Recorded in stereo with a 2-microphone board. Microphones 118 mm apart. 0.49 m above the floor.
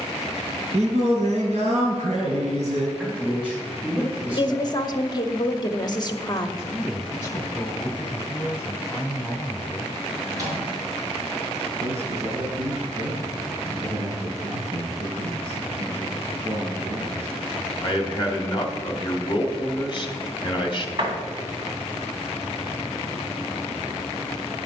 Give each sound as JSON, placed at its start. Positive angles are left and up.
{"t": 0.7, "sound": "singing", "side_deg": -70, "distance_m": 2.5}
{"t": 3.0, "sound": "a man speaking", "side_deg": -10, "distance_m": 2.0}
{"t": 4.3, "sound": "a woman speaking", "side_deg": 35, "distance_m": 0.8}
{"t": 6.6, "sound": "a man speaking", "side_deg": 25, "distance_m": 1.0}
{"t": 10.3, "sound": "a microwave", "side_deg": -30, "distance_m": 4.5}
{"t": 11.8, "sound": "a man speaking", "side_deg": -65, "distance_m": 4.5}
{"t": 17.8, "sound": "a man speaking", "side_deg": 40, "distance_m": 1.3}
{"t": 21.0, "sound": "a door slam", "side_deg": -40, "distance_m": 2.0}